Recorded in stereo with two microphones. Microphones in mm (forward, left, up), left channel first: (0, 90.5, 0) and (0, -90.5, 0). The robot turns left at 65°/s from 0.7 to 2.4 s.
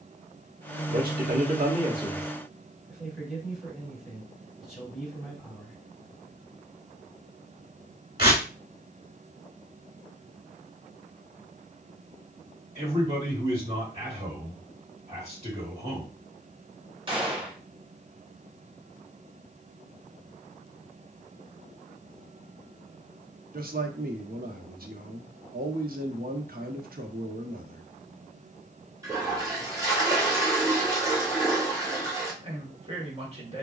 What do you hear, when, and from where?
0.9 s a man speaking: 75° right, 1.4 m; by 2.3 s 165° right, 1.4 m
2.9 s a man speaking: centre (ahead or behind), 2.5 m
8.2 s tearing paper: 25° right (ahead or behind), 2.5 m
12.8 s a man speaking: 35° right (ahead or behind), 1.9 m
17.1 s a gunshot: 30° right (ahead or behind), 1.3 m
23.5 s a man speaking: 60° right (ahead or behind), 1.0 m
29.0 s a toilet flushing: 20° right (ahead or behind), 1.9 m
32.4 s a man speaking: 35° right (ahead or behind), 1.8 m